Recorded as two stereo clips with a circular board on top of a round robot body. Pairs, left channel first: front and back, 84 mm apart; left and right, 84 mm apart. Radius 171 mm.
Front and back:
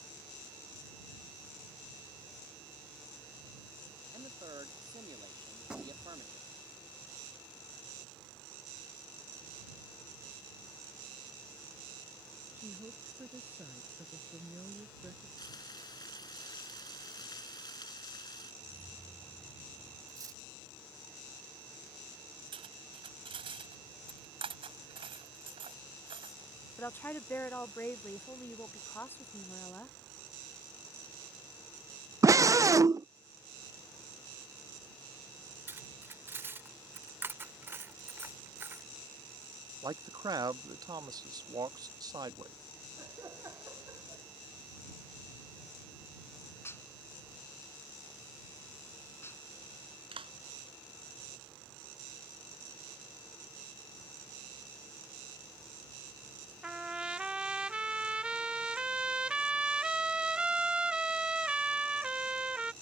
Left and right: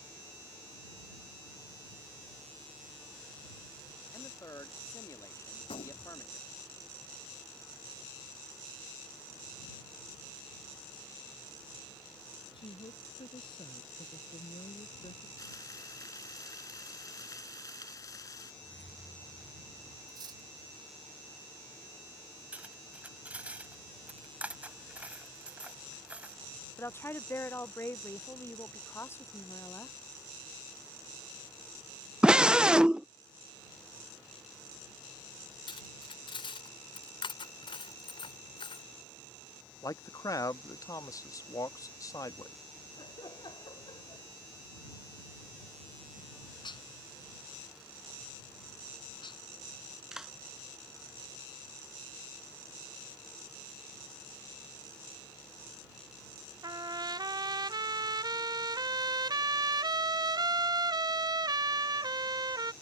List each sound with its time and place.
4.1 s a man speaking: 145° left
5.6 s a gunshot: 100° left
12.5 s a woman speaking: 110° left
15.4 s frying: 40° left
18.6 s keys jangling: 105° left
20.1 s cutlery clinking: 130° right
22.5 s cutlery clinking: 165° right
26.8 s a woman speaking: 50° left
32.2 s a scream: 165° right
35.7 s cutlery clinking: 115° left
39.8 s a man speaking: 140° left
43.0 s laughter: 125° left
46.6 s dishes clattering: 60° left
50.1 s a clap: 175° right
56.6 s a trumpet: 105° right